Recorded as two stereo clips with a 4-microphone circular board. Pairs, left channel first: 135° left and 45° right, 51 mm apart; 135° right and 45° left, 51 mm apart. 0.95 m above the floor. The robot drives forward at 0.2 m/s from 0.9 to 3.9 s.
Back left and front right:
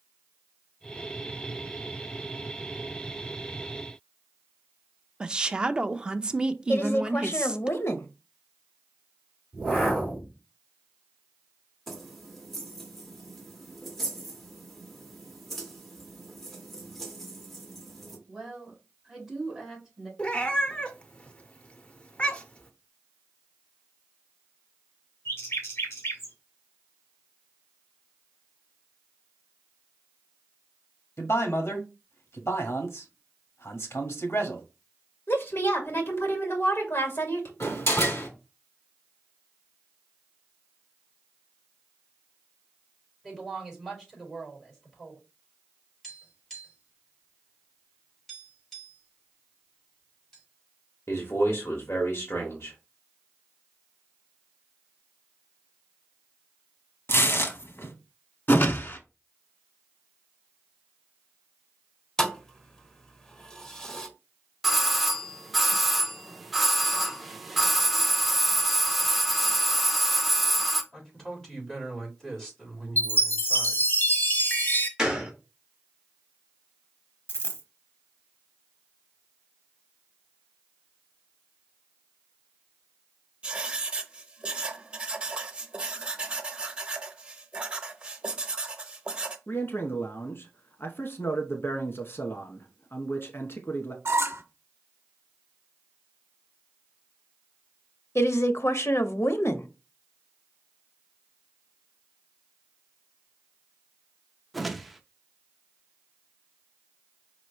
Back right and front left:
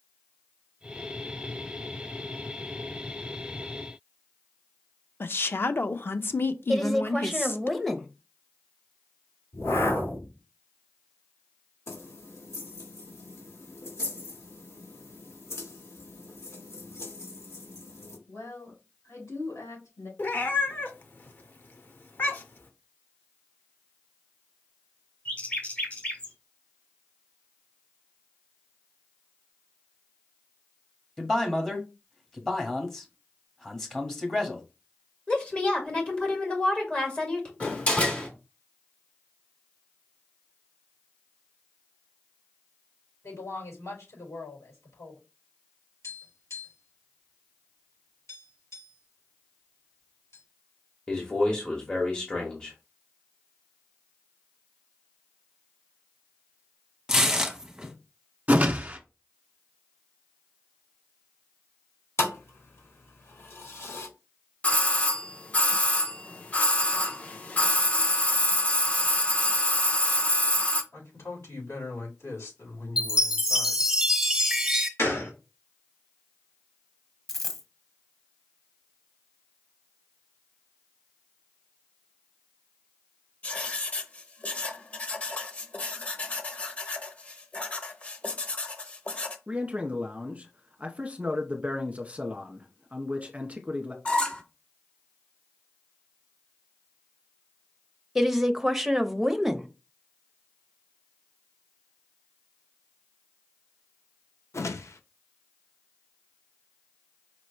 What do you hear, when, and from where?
5.2 s a woman speaking: 115° right, 0.5 m
6.7 s a woman speaking: 135° left, 0.9 m
9.5 s a whoosh: 150° right, 4 m
11.9 s keys jangling: 140° right, 1.7 m
18.3 s a woman speaking: 130° right, 3.5 m
20.2 s a cat meowing: 170° right, 0.8 m
25.2 s a bird: 165° left, 1.9 m
31.2 s a man speaking: 140° left, 1.7 m
35.3 s a woman speaking: 155° left, 1.8 m
37.6 s a door slam: 160° left, 1.4 m
43.2 s a woman speaking: 145° right, 4.5 m
46.0 s tapping: 140° right, 3.5 m
51.1 s a man speaking: 155° left, 1.5 m
57.1 s tearing paper: 120° left, 1.0 m
58.5 s a whoosh: 100° left, 0.7 m
62.2 s a thud: 150° right, 1.3 m
64.6 s a doorbell: 135° right, 0.7 m
70.9 s a man speaking: 145° right, 3.5 m
73.0 s a chime: 120° left, 1.0 m
75.0 s a gunshot: 120° right, 1.9 m
77.3 s a dropped coin: 140° left, 1.1 m
83.4 s writing: 95° right, 0.8 m
89.5 s a man speaking: 105° left, 0.8 m
94.0 s a squeak: 70° right, 0.8 m
98.2 s a woman speaking: 130° left, 0.6 m
104.5 s a whoosh: 135° right, 0.5 m